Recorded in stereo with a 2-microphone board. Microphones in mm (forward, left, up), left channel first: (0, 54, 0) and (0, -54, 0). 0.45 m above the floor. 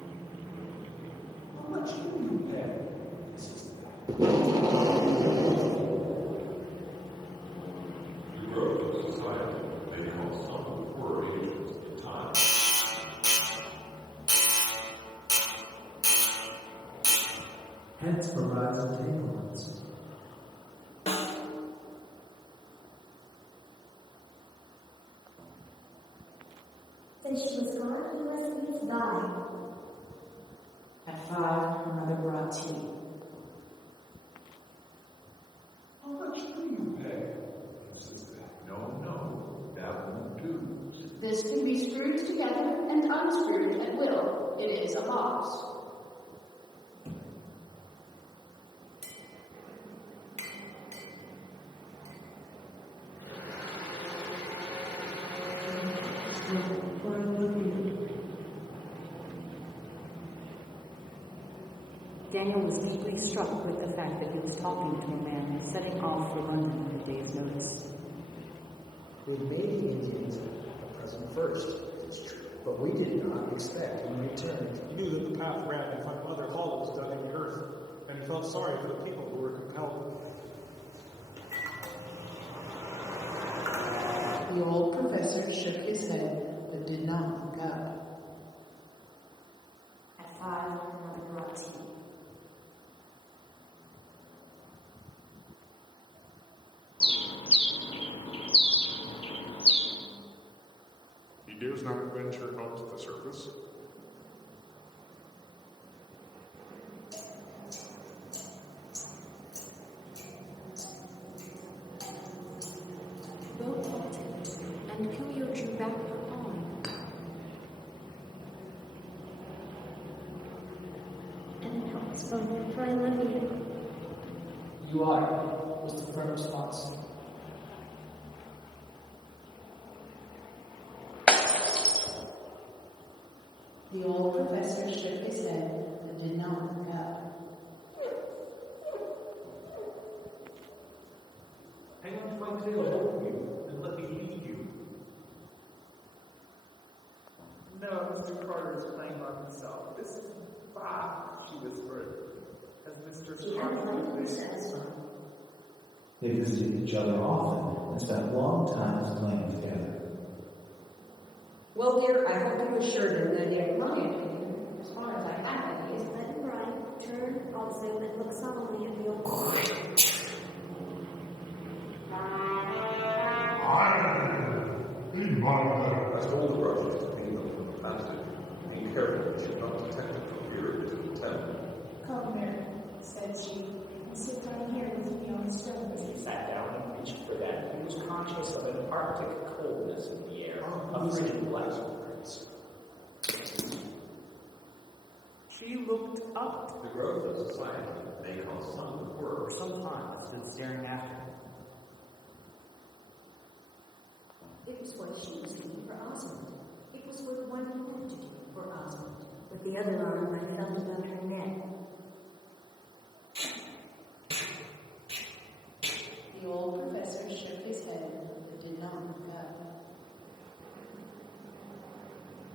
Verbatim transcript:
How much will you pay? This is the guy. You wrote the society. They held some poor agents at the time. Hence the rise of entanglements. Then she was gone to Westmead's body. At five, her mother brought tea. How much do you pay? No, no, that won't do. This can be screwed together and unscrewed at will. It is a box. Daniel was deeply struck with the fact that he was talking to a man setting off for London at a day's notice. We made the Indians a present first, it's true, but we did not expect in return. He knew that the path ran and found other hollows dug in the earth, and he felt sorry for the people who were compelled. The old professor shook his head, but did not look up. At five, another brought tea. He dares not venture out to the surface. The boat halted, and Killier drew back her arm. And help someone, for I love you. Do I, was the firm response. The old professor shook his head, but did not look up. Hang on to my tail over you, and let me lead you. No, Mister Carter is playing by himself. This is Bob, she whispered, as Mister Carter says. They visited each other often and spent long times playing together. Well, dear, I hope you assured him that their client, as far as I have it, is let him right, turn also, and look solemnly at the old man. I am in my letter. I told the Russians to be them from the passage. Be careful, you should not detect it from here to the tent. Come here, said she, and sit down here with me on the stone. As he sat down and reached for that, he was conscious of an arctic coldness in the air, a frigid blackbirds. She looked up. The growth of society may cause some horror. For some time, I stood staring after him. It was what she was doing for Osmond. It was what one wanted to do for Osmond. With the other arm, I felt about her neck. The old professor shook his head, but did not look up.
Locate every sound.
1.6 s a man speaking: 40° left (ahead or behind), 1.8 m
4.1 s tape being pulled: 35° right (ahead or behind), 0.7 m
8.4 s a man speaking: 60° right (ahead or behind), 3 m
12.3 s a doorbell: 35° right (ahead or behind), 1.5 m
18.0 s a man speaking: 40° right (ahead or behind), 2 m
21.1 s a snare drum: 65° left (ahead or behind), 0.7 m
27.2 s a woman speaking: 50° right (ahead or behind), 2.5 m
31.1 s a woman speaking: 40° left (ahead or behind), 1.6 m
36.0 s a man speaking: 15° right (ahead or behind), 3 m
38.6 s a man speaking: 15° left (ahead or behind), 2 m
41.2 s a woman speaking: 40° left (ahead or behind), 1.6 m
47.0 s a thud: 65° right (ahead or behind), 2 m
49.0 s tapping: 75° right (ahead or behind), 1.6 m
53.2 s a blender: 15° left (ahead or behind), 2.5 m
55.6 s a woman speaking: 10° left (ahead or behind), 1.2 m
62.3 s a woman speaking: 20° right (ahead or behind), 0.8 m
69.3 s a man speaking: 35° left (ahead or behind), 1.3 m
74.9 s a man speaking: 35° right (ahead or behind), 0.9 m
80.1 s a microwave: 25° right (ahead or behind), 1.1 m
84.5 s a woman speaking: 40° left (ahead or behind), 1.2 m
90.2 s a woman speaking: 25° right (ahead or behind), 2 m
97.0 s a bird: 65° left (ahead or behind), 0.5 m
101.5 s a man speaking: 5° left (ahead or behind), 0.9 m
107.1 s dripping: 35° right (ahead or behind), 2 m
113.5 s a woman speaking: 5° left (ahead or behind), 1.0 m
116.8 s a clink: 5° right (ahead or behind), 1.1 m
121.6 s a woman speaking: 5° right (ahead or behind), 1.1 m
124.8 s a man speaking: 40° left (ahead or behind), 2 m
131.3 s breaking glass: 10° left (ahead or behind), 0.9 m
133.9 s a woman speaking: 50° left (ahead or behind), 2 m
137.8 s a squeak: 55° left (ahead or behind), 0.9 m
142.0 s a man speaking: 15° right (ahead or behind), 1.6 m
147.7 s a woman speaking: 20° right (ahead or behind), 1.7 m
153.4 s a woman speaking: 25° left (ahead or behind), 1.7 m
156.2 s a man speaking: 55° right (ahead or behind), 1.3 m
161.8 s a woman speaking: 45° right (ahead or behind), 1.5 m
163.7 s a woman speaking: 45° left (ahead or behind), 1.7 m
166.1 s a woman speaking: 20° right (ahead or behind), 2 m
169.2 s throat clearing: 60° right (ahead or behind), 0.7 m
172.1 s a trumpet: 80° left, 3 m
173.6 s singing: 45° left (ahead or behind), 1.5 m
176.1 s a man speaking: 35° left (ahead or behind), 1.5 m
182.0 s a woman speaking: 25° left (ahead or behind), 3 m
185.9 s a man speaking: 50° right (ahead or behind), 1.6 m
190.6 s a man speaking: 35° right (ahead or behind), 1.8 m
193.2 s a crack: 35° right (ahead or behind), 0.8 m
195.5 s a woman speaking: 25° right (ahead or behind), 0.8 m
196.8 s a man speaking: 35° right (ahead or behind), 3 m
199.4 s a man speaking: 25° left (ahead or behind), 1.0 m
204.7 s a woman speaking: 40° right (ahead or behind), 1.5 m
209.5 s a woman speaking: 20° left (ahead or behind), 1.4 m
213.3 s tape being pulled: 60° right (ahead or behind), 1.2 m
216.3 s a woman speaking: 50° left (ahead or behind), 1.4 m